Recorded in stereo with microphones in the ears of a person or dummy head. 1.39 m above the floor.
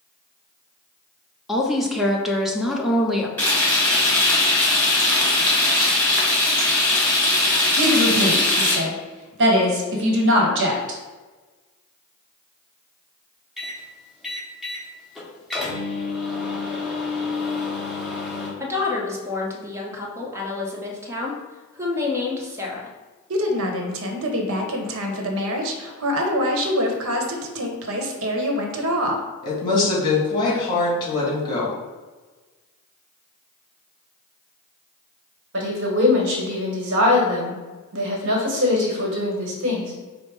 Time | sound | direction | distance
1.5 | a woman speaking | centre (ahead or behind) | 0.7 m
3.4 | frying | 10° left (ahead or behind) | 1.3 m
7.8 | a woman speaking | 60° right (ahead or behind) | 1.0 m
13.6 | a microwave | 5° left (ahead or behind) | 1.6 m
18.6 | a woman speaking | 10° right (ahead or behind) | 1.0 m
23.3 | a woman speaking | 75° right (ahead or behind) | 1.0 m
29.4 | a woman speaking | 30° left (ahead or behind) | 2.0 m
35.5 | a woman speaking | 65° right (ahead or behind) | 1.3 m